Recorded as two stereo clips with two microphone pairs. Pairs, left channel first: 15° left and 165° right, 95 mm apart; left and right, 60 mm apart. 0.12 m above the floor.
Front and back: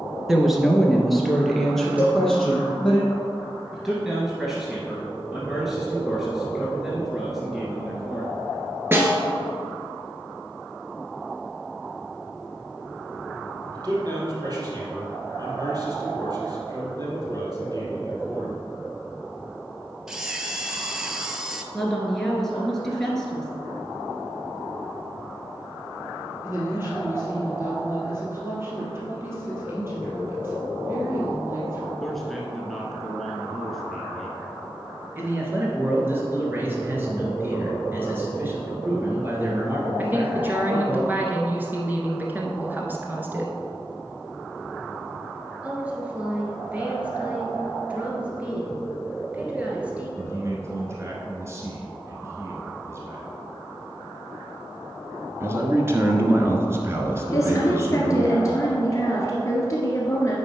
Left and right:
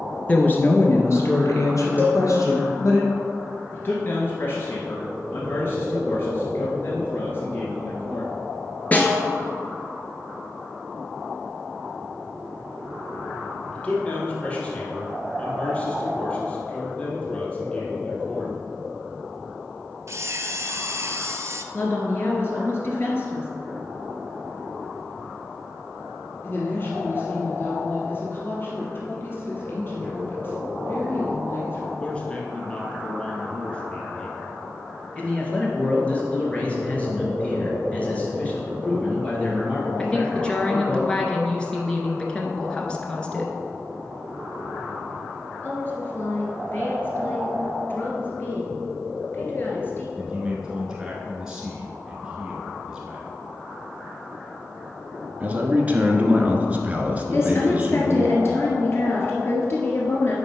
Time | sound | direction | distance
0.3 | a woman speaking | 115° left | 1.1 m
2.0 | a cowbell | 130° left | 2 m
3.7 | a man speaking | 110° left | 1.5 m
8.9 | a snare drum | 140° left | 1.4 m
13.7 | a man speaking | 155° left | 3 m
20.1 | a camera shutter | 75° right | 0.7 m
21.7 | a woman speaking | 100° left | 1.9 m
26.4 | a woman speaking | 135° left | 3 m
32.0 | a man speaking | 95° left | 1.1 m
35.1 | a man speaking | 140° left | 2 m
40.0 | a woman speaking | 145° left | 1.3 m
45.6 | a woman speaking | 125° left | 2 m
50.2 | a man speaking | 155° right | 1.1 m
55.4 | a man speaking | 135° right | 1.2 m
57.3 | a woman speaking | 65° left | 2.0 m